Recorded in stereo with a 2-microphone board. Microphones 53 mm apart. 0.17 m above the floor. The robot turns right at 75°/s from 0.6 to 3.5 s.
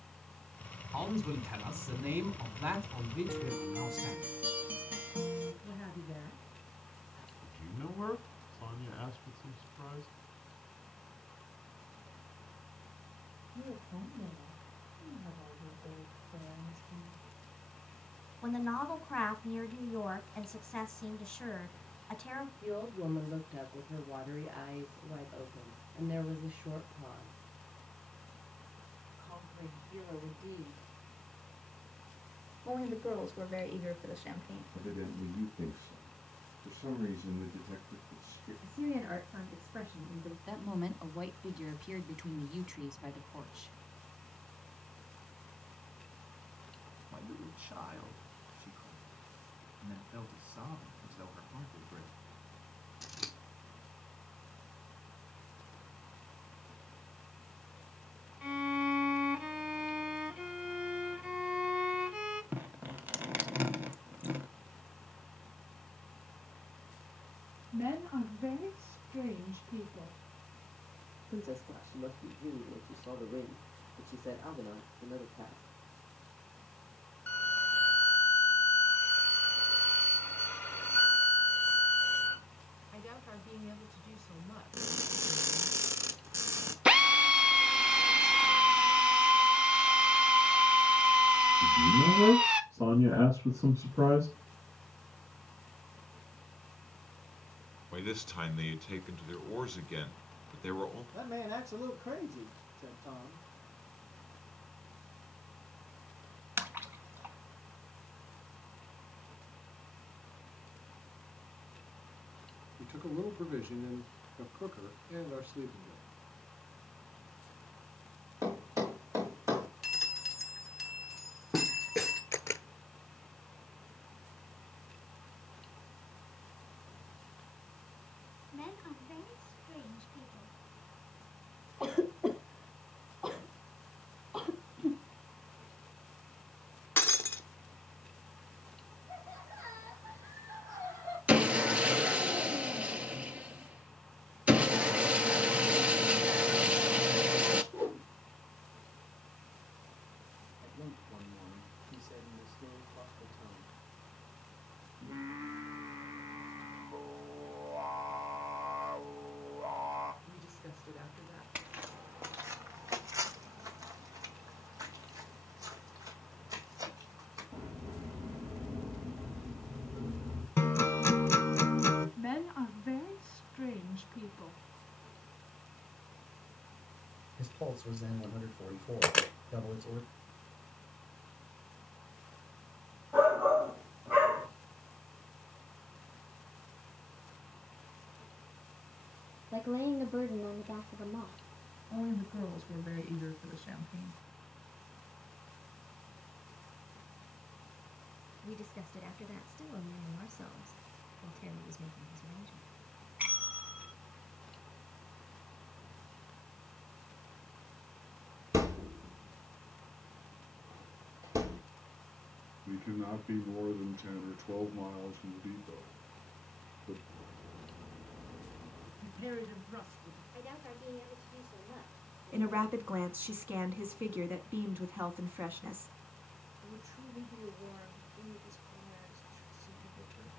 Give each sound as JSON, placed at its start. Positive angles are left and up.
{"t": 0.9, "sound": "a man speaking", "azimuth_deg": 160, "distance_m": 1.5}
{"t": 3.3, "sound": "a guitar", "side_deg": -25, "distance_m": 0.8}
{"t": 5.6, "sound": "a woman speaking", "side_deg": 5, "distance_m": 2.5}
{"t": 7.4, "sound": "a man speaking", "side_deg": 15, "distance_m": 1.6}
{"t": 13.5, "sound": "a woman speaking", "side_deg": -70, "distance_m": 4.0}
{"t": 18.4, "sound": "a woman speaking", "side_deg": 10, "distance_m": 1.9}
{"t": 22.6, "sound": "a woman speaking", "side_deg": -25, "distance_m": 2.5}
{"t": 29.2, "sound": "a woman speaking", "side_deg": -65, "distance_m": 4.5}
{"t": 32.6, "sound": "a woman speaking", "side_deg": -10, "distance_m": 2.5}
{"t": 34.7, "sound": "a man speaking", "side_deg": -75, "distance_m": 4.0}
{"t": 38.6, "sound": "a woman speaking", "side_deg": -45, "distance_m": 1.6}
{"t": 40.5, "sound": "a woman speaking", "side_deg": -10, "distance_m": 1.0}
{"t": 47.1, "sound": "a man speaking", "side_deg": -30, "distance_m": 1.6}
{"t": 53.0, "sound": "scissors", "side_deg": -5, "distance_m": 1.2}
{"t": 58.4, "sound": "a violin", "side_deg": -20, "distance_m": 0.6}
{"t": 62.5, "sound": "dripping", "side_deg": -35, "distance_m": 0.7}
{"t": 67.7, "sound": "a woman speaking", "side_deg": -50, "distance_m": 3.5}
{"t": 71.3, "sound": "a man speaking", "side_deg": -60, "distance_m": 4.5}
{"t": 77.3, "sound": "a violin", "side_deg": 30, "distance_m": 0.8}
{"t": 82.9, "sound": "a woman speaking", "side_deg": 10, "distance_m": 1.3}
{"t": 84.7, "sound": "crushing", "side_deg": -50, "distance_m": 0.9}
{"t": 86.8, "sound": "a drill", "side_deg": -20, "distance_m": 0.7}
{"t": 91.6, "sound": "a man speaking", "side_deg": -55, "distance_m": 6.0}
{"t": 97.9, "sound": "a man speaking", "side_deg": 5, "distance_m": 1.2}
{"t": 101.1, "sound": "a man speaking", "side_deg": -65, "distance_m": 4.0}
{"t": 106.6, "sound": "a splash", "side_deg": -40, "distance_m": 0.9}
{"t": 112.8, "sound": "a man speaking", "side_deg": -30, "distance_m": 1.3}
{"t": 118.4, "sound": "a thud", "side_deg": -65, "distance_m": 4.0}
{"t": 119.8, "sound": "a bell", "side_deg": -5, "distance_m": 1.2}
{"t": 122.3, "sound": "a camera shutter", "side_deg": 50, "distance_m": 0.5}
{"t": 128.5, "sound": "a woman speaking", "side_deg": 15, "distance_m": 1.6}
{"t": 131.8, "sound": "a cough", "side_deg": -10, "distance_m": 1.1}
{"t": 137.0, "sound": "breaking glass", "side_deg": 35, "distance_m": 0.5}
{"t": 139.1, "sound": "laughter", "side_deg": -65, "distance_m": 5.5}
{"t": 141.3, "sound": "sawing", "side_deg": -25, "distance_m": 0.7}
{"t": 147.7, "sound": "a whoosh", "side_deg": -40, "distance_m": 3.0}
{"t": 150.6, "sound": "a man speaking", "side_deg": -75, "distance_m": 6.5}
{"t": 155.0, "sound": "singing", "side_deg": -70, "distance_m": 1.1}
{"t": 160.2, "sound": "a woman speaking", "side_deg": -5, "distance_m": 1.9}
{"t": 161.6, "sound": "footsteps", "side_deg": -25, "distance_m": 1.3}
{"t": 167.5, "sound": "a sliding door", "side_deg": -75, "distance_m": 7.0}
{"t": 170.6, "sound": "a guitar", "side_deg": 40, "distance_m": 0.7}
{"t": 172.2, "sound": "a woman speaking", "side_deg": 15, "distance_m": 1.4}
{"t": 177.4, "sound": "a man speaking", "side_deg": -15, "distance_m": 3.5}
{"t": 179.0, "sound": "a camera shutter", "side_deg": 15, "distance_m": 1.0}
{"t": 183.1, "sound": "a shout", "side_deg": -35, "distance_m": 2.5}
{"t": 189.5, "sound": "a woman speaking", "side_deg": -60, "distance_m": 4.5}
{"t": 191.9, "sound": "a woman speaking", "side_deg": 0, "distance_m": 2.5}
{"t": 198.4, "sound": "a woman speaking", "side_deg": 10, "distance_m": 2.5}
{"t": 203.2, "sound": "a bell", "side_deg": -30, "distance_m": 0.7}
{"t": 208.5, "sound": "a thud", "side_deg": -70, "distance_m": 1.5}
{"t": 212.7, "sound": "a man speaking", "side_deg": -55, "distance_m": 2.5}
{"t": 217.1, "sound": "a sliding door", "side_deg": -70, "distance_m": 7.5}
{"t": 219.0, "sound": "a man speaking", "side_deg": -45, "distance_m": 2.0}
{"t": 220.3, "sound": "a woman speaking", "side_deg": -25, "distance_m": 3.5}
{"t": 222.3, "sound": "a woman speaking", "side_deg": -35, "distance_m": 1.3}
{"t": 226.6, "sound": "a man speaking", "side_deg": -65, "distance_m": 3.0}